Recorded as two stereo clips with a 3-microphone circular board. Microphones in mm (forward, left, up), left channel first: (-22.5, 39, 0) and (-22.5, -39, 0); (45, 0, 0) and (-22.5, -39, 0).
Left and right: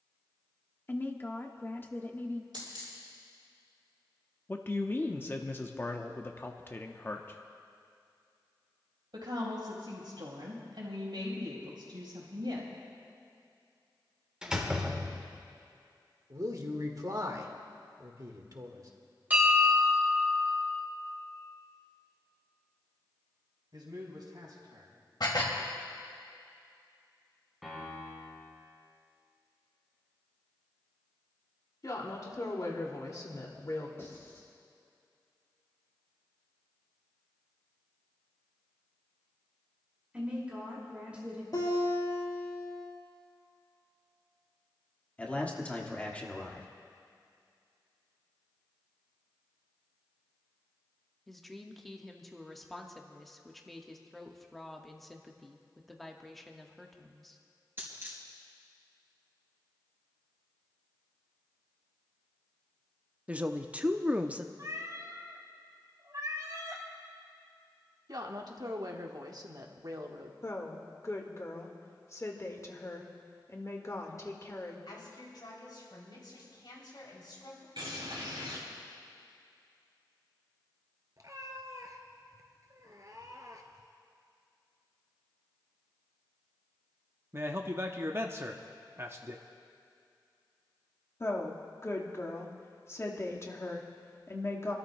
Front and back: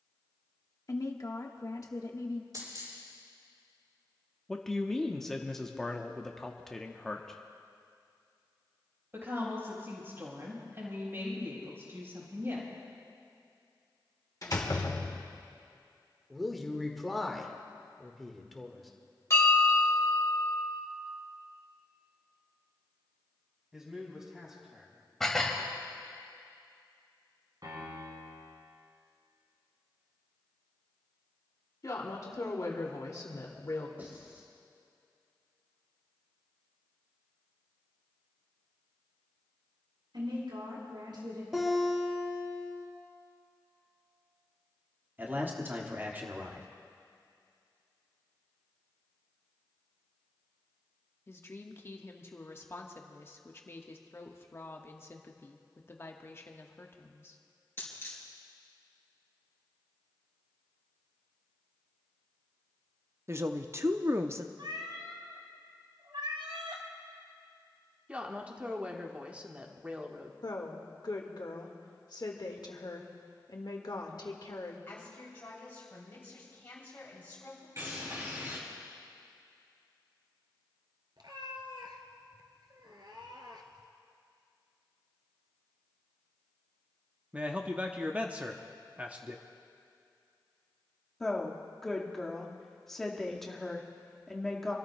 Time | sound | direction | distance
0.9 | a woman speaking | 40° left | 1.1 m
2.5 | a dropped coin | 110° right | 6 m
4.5 | a man speaking | 110° left | 0.8 m
9.1 | a woman speaking | 90° right | 4 m
14.4 | a door slam | 10° right | 1.3 m
16.3 | a man speaking | 60° right | 1.5 m
19.3 | a bell | 20° right | 2.5 m
23.7 | a man speaking | 65° right | 3.5 m
25.2 | dishes clattering | 115° left | 1.8 m
27.6 | a piano | straight behind | 4.5 m
31.8 | a woman speaking | 60° left | 2 m
34.0 | writing | 145° left | 4 m
40.1 | a woman speaking | 165° right | 5 m
41.5 | a guitar | 125° left | 4.5 m
45.2 | a man speaking | 155° left | 1.5 m
51.3 | a woman speaking | straight ahead | 1.1 m
57.8 | a dropped coin | 30° right | 3.5 m
63.3 | a woman speaking | 150° right | 0.6 m
64.6 | a cat meowing | 135° right | 1.3 m
68.1 | a woman speaking | 80° right | 1.2 m
70.4 | a woman speaking | 45° left | 1.6 m
74.9 | a woman speaking | 95° left | 3 m
77.8 | a bird | 100° right | 3.5 m
81.2 | a cat meowing | 130° right | 1.3 m
87.3 | a man speaking | 90° right | 0.7 m
91.2 | a woman speaking | 115° left | 1.4 m